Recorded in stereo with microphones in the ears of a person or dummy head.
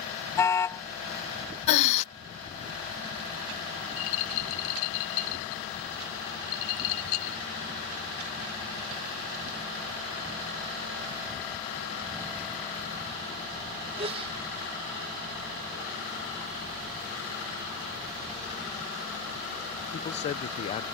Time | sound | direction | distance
0.4 | a car horn | 15° left (ahead or behind) | ?
1.7 | breathing | 35° left (ahead or behind) | ?
3.8 | a rattle | 75° left (ahead or behind) | ?
14.0 | a sneeze | 30° right (ahead or behind) | ?
19.9 | a man speaking | 35° left (ahead or behind) | ?